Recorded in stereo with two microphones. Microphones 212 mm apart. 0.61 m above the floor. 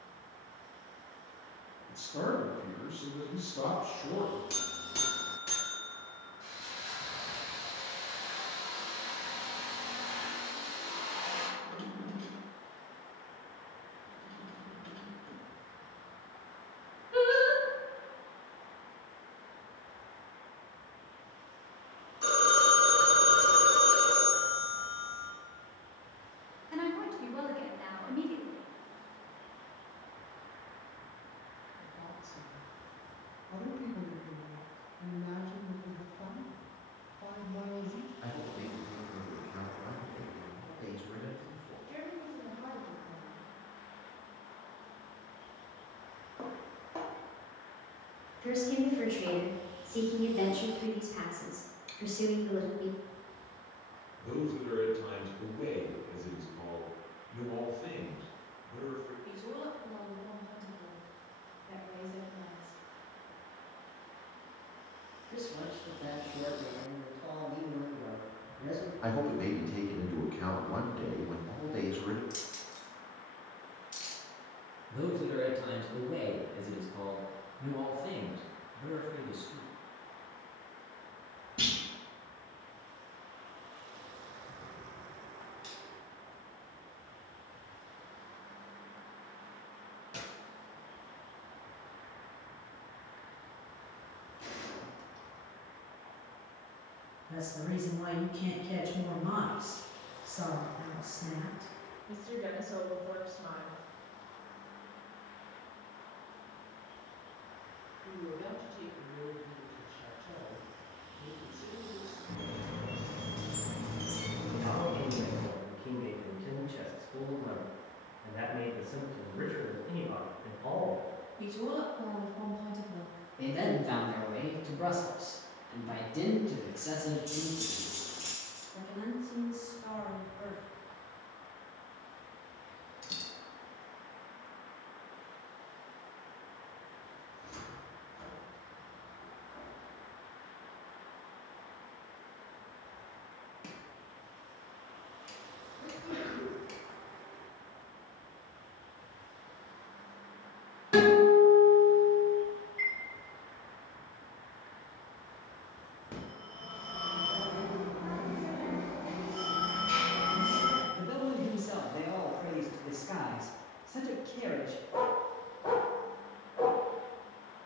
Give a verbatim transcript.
It startled Peter so that he stopped short. And I'm going to be well again now, immediately. Watson, other people would go back and imagine that they had found them. Five miles east. I hope they will take into account one day and all days were invented for. Jeremy was in the heart of the plan. First came the fur trader, seeking adventure through these passes, pursuing the little people. Those that are at times away, as it is called, know all things, but are afraid. It's all up below the one twenty-four. That raised open lights. Chris watched the fat, short man in the tall, lean one grow. Resolute. I hope it may be taken into account one day when all days were in. Those that are at times away, as it is called, know all things, but are afraid to speak. That's the reason why you can't catch more mice, Sorrel Owl snapped. Mister Dennis Oglethorpe smiled. We were about to take the road leading to the chateau when considerable speed. The Owl Indian store in King gave him tin chests full of money, and that made the simpleton richer than anybody in all of them. It's all up below with one point of luck. They then found their way to Brussels, and by dint of excessive intrigue, like an unseen star in birth. The bellman himself they all praised to the skies. Such a carriage!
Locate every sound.
1.9 s a man speaking: 30° left (ahead or behind), 0.7 m
4.5 s a buzzer: 45° left (ahead or behind), 1.1 m
6.4 s sawing: 30° left (ahead or behind), 1.7 m
11.6 s a drawer: 80° right, 0.7 m
17.1 s singing: 5° right (ahead or behind), 1.5 m
22.2 s a phone ringing: 55° left (ahead or behind), 0.9 m
26.7 s a woman speaking: 5° right (ahead or behind), 0.8 m
31.8 s a woman speaking: 35° left (ahead or behind), 0.7 m
38.2 s a man speaking: 60° left (ahead or behind), 1.0 m
41.9 s a woman speaking: 40° right (ahead or behind), 0.9 m
46.4 s dishes clattering: 15° right (ahead or behind), 0.7 m
48.4 s a woman speaking: 40° left (ahead or behind), 1.6 m
51.9 s chewing: 30° left (ahead or behind), 0.5 m
54.2 s a man speaking: 50° left (ahead or behind), 1.9 m
59.2 s a woman speaking: 5° left (ahead or behind), 1.7 m
65.3 s a man speaking: 45° right (ahead or behind), 1.1 m
69.0 s a man speaking: 5° left (ahead or behind), 0.7 m
72.3 s keys jangling: 40° left (ahead or behind), 0.8 m
74.9 s a man speaking: 10° right (ahead or behind), 1.6 m
81.6 s a clunk: 20° right (ahead or behind), 0.8 m
85.6 s crushing: 5° right (ahead or behind), 1.9 m
90.1 s a dropped coin: 35° right (ahead or behind), 0.8 m
94.4 s a gunshot: 55° left (ahead or behind), 0.9 m
97.3 s a woman speaking: 10° right (ahead or behind), 1.8 m
102.1 s a woman speaking: 15° right (ahead or behind), 1.1 m
108.0 s a woman speaking: 35° left (ahead or behind), 2.0 m
112.3 s a squeak: 35° left (ahead or behind), 1.8 m
114.5 s a man speaking: 55° left (ahead or behind), 2.0 m
121.4 s a woman speaking: 15° right (ahead or behind), 1.5 m
123.4 s a man speaking: 30° left (ahead or behind), 1.4 m
127.3 s cutlery clinking: 30° right (ahead or behind), 0.7 m
128.7 s a woman speaking: 10° left (ahead or behind), 0.9 m
133.0 s a dropped coin: 70° left (ahead or behind), 0.6 m
137.2 s a cupboard door: centre (ahead or behind), 1.5 m
143.6 s chopping: 40° left (ahead or behind), 1.0 m
145.8 s a sneeze: 25° left (ahead or behind), 1.4 m
150.9 s a guitar: 40° left (ahead or behind), 1.7 m
152.8 s a chime: 5° left (ahead or behind), 1.7 m
156.1 s a phone ringing: 10° left (ahead or behind), 1.1 m
160.9 s a man speaking: 15° left (ahead or behind), 0.7 m
164.9 s a dog barking: 20° left (ahead or behind), 0.8 m